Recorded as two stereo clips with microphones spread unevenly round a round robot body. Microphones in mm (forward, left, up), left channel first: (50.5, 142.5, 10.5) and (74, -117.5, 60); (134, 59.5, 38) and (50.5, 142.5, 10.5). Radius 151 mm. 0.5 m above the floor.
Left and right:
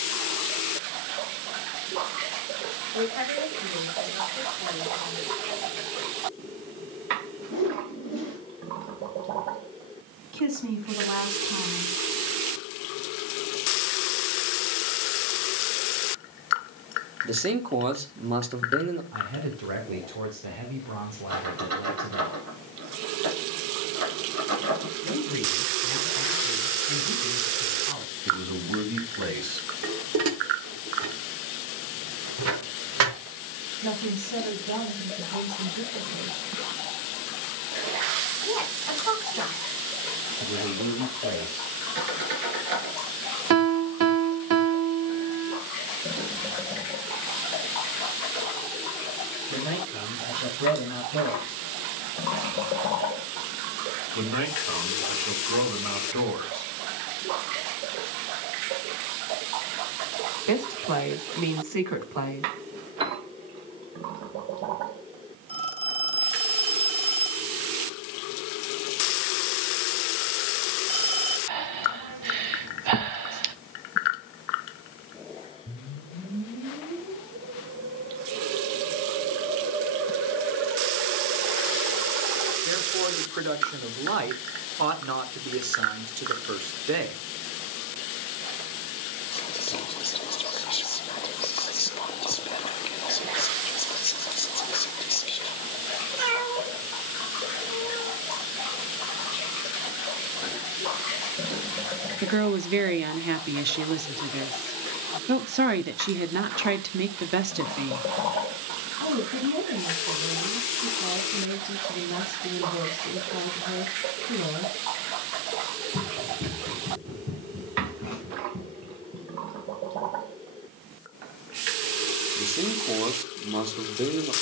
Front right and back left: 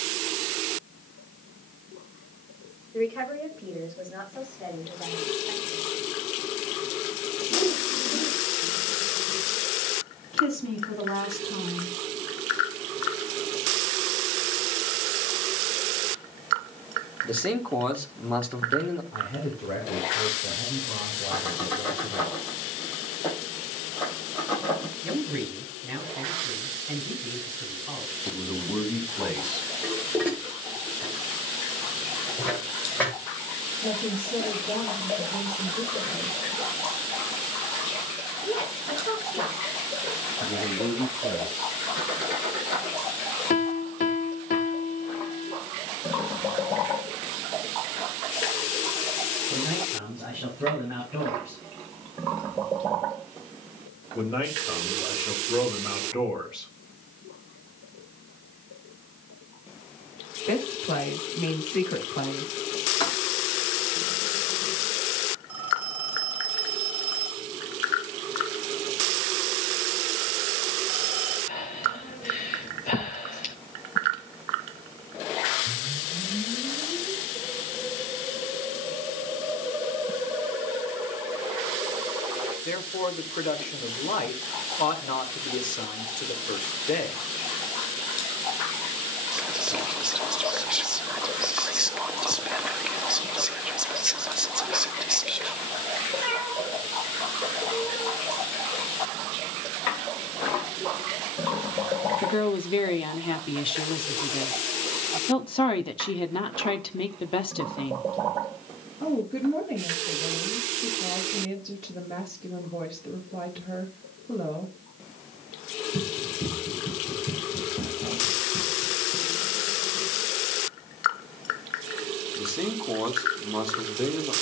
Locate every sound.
2.9 s a woman speaking: 125° right, 1.5 m; by 5.9 s 130° right, 5.5 m
7.5 s a whoosh: 110° right, 5 m
10.3 s a woman speaking: 105° right, 4 m
17.2 s a man speaking: 145° right, 1.4 m
19.1 s a man speaking: 90° right, 2 m
21.3 s a squeak: 130° right, 6 m
25.0 s a man speaking: 135° right, 4 m
28.2 s a man speaking: 125° right, 3.5 m
29.8 s dishes clattering: 135° right, 1.0 m
33.8 s a woman speaking: 125° right, 8 m
38.4 s a woman speaking: 110° right, 5 m
40.4 s a man speaking: 100° right, 1.8 m
42.0 s a squeak: 105° right, 4 m
43.5 s a piano: 45° right, 0.6 m
49.5 s a man speaking: 125° right, 6.5 m
54.1 s a man speaking: 120° right, 2.5 m
60.5 s a woman speaking: 75° right, 2 m
63.0 s a piano: 10° right, 1.2 m
65.5 s a phone ringing: 160° right, 0.9 m
71.5 s breathing: 85° right, 1.0 m
75.7 s a whoosh: 145° right, 2.0 m
82.7 s a man speaking: 45° right, 1.5 m
89.3 s whispering: 85° left, 0.7 m
96.2 s a cat meowing: 125° right, 1.4 m
102.2 s a woman speaking: 55° right, 0.7 m
109.0 s a woman speaking: 110° right, 6 m
115.9 s running footsteps: 125° right, 5 m; by 119.3 s 140° right, 4.5 m
122.3 s a man speaking: 155° right, 1.3 m